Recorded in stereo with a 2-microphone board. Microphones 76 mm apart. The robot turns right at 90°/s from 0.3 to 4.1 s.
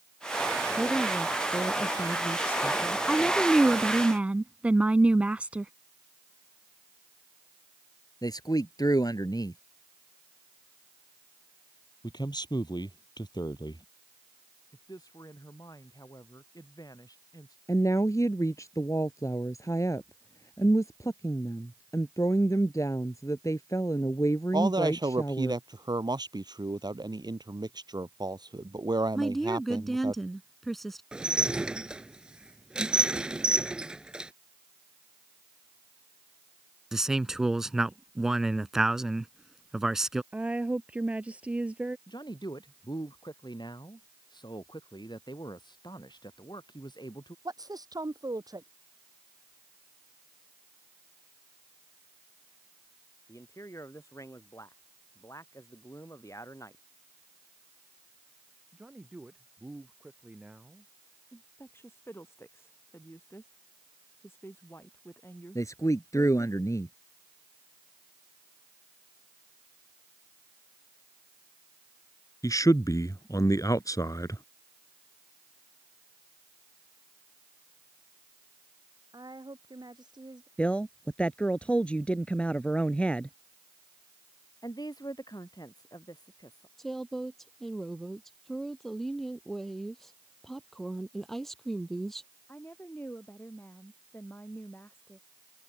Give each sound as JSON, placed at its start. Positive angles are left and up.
{"t": 0.8, "sound": "a woman speaking", "azimuth_deg": -15}
{"t": 3.1, "sound": "a woman speaking", "side_deg": 15}
{"t": 8.2, "sound": "a man speaking", "side_deg": 60}
{"t": 12.0, "sound": "a man speaking", "side_deg": 70}
{"t": 14.7, "sound": "a man speaking", "side_deg": 60}
{"t": 17.7, "sound": "a woman speaking", "side_deg": 45}
{"t": 24.5, "sound": "a man speaking", "side_deg": -65}
{"t": 29.1, "sound": "a woman speaking", "side_deg": 5}
{"t": 31.1, "sound": "dishes clattering", "side_deg": -10}
{"t": 36.9, "sound": "a man speaking", "side_deg": -10}
{"t": 40.3, "sound": "a woman speaking", "side_deg": -15}
{"t": 42.1, "sound": "a man speaking", "side_deg": 80}
{"t": 47.5, "sound": "a woman speaking", "side_deg": -55}
{"t": 53.3, "sound": "a man speaking", "side_deg": 45}
{"t": 58.7, "sound": "a man speaking", "side_deg": -15}
{"t": 61.3, "sound": "a woman speaking", "side_deg": 30}
{"t": 65.5, "sound": "a man speaking", "side_deg": 45}
{"t": 72.4, "sound": "a man speaking", "side_deg": 50}
{"t": 79.1, "sound": "a woman speaking", "side_deg": -70}
{"t": 80.6, "sound": "a man speaking", "side_deg": 15}
{"t": 84.6, "sound": "a woman speaking", "side_deg": 60}
{"t": 86.8, "sound": "a woman speaking", "side_deg": 5}
{"t": 92.5, "sound": "a woman speaking", "side_deg": 30}